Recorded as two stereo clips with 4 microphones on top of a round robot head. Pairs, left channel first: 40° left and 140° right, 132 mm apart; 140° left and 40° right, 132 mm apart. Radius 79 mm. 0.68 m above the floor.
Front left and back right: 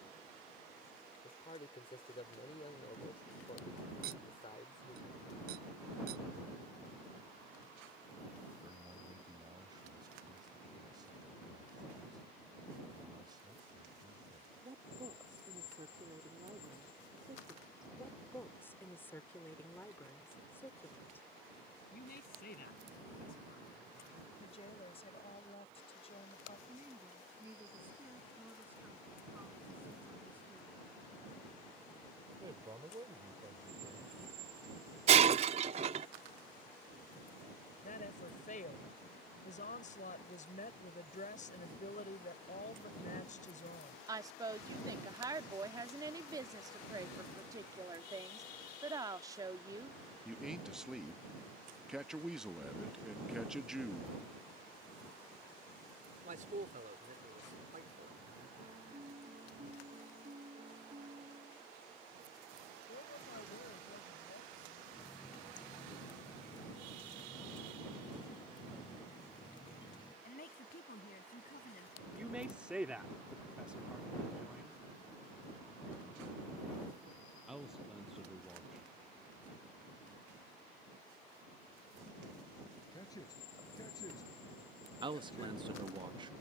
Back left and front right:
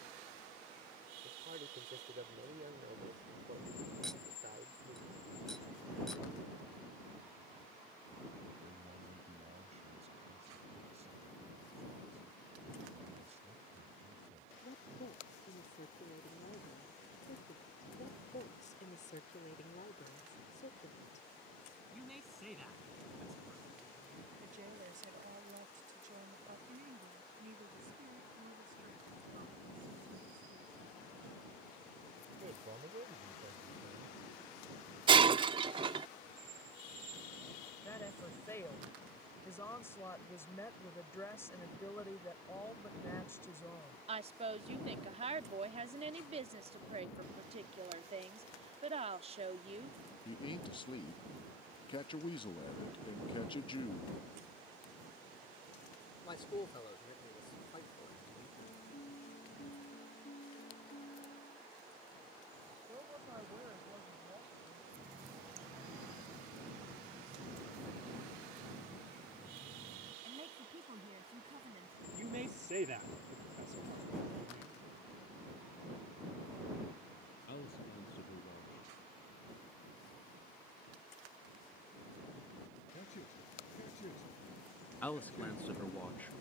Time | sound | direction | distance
1.2 | a man speaking | 10° right | ?
4.0 | a clink | 130° right | ?
8.6 | a man speaking | 80° right | ?
14.6 | a woman speaking | 165° left | ?
18.0 | a woman speaking | 115° left | ?
21.9 | a man speaking | 50° left | ?
24.4 | a woman speaking | 10° right | ?
26.7 | a woman speaking | 65° right | ?
32.4 | a man speaking | 80° right | ?
35.1 | breaking glass | 95° right | ?
37.8 | a woman speaking | 70° left | ?
44.1 | a woman speaking | 80° right | ?
50.2 | a man speaking | 135° left | ?
56.2 | a man speaking | 165° right | ?
58.6 | a piano | 170° left | ?
62.9 | a woman speaking | 30° left | ?
64.9 | a running tap | 20° right | ?
70.2 | a woman speaking | 10° left | ?
72.1 | a man speaking | 60° right | ?
77.5 | a man speaking | 130° left | ?
82.9 | a man speaking | 105° left | ?
85.0 | a man speaking | 150° right | ?